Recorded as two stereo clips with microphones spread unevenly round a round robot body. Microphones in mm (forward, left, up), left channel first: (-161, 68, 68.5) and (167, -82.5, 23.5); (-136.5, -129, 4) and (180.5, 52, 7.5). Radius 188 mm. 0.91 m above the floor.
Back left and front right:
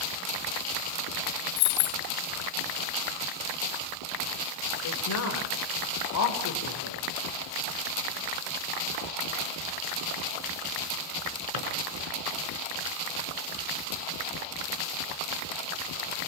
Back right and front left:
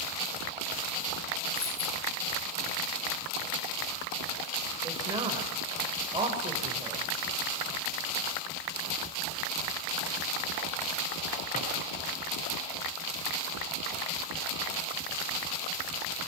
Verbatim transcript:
It's not. Also for her.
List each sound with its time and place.
1.6 s keys jangling: 125° left, 0.5 m
4.8 s a woman speaking: 110° left, 4.5 m
11.5 s a drawer: 140° left, 5.5 m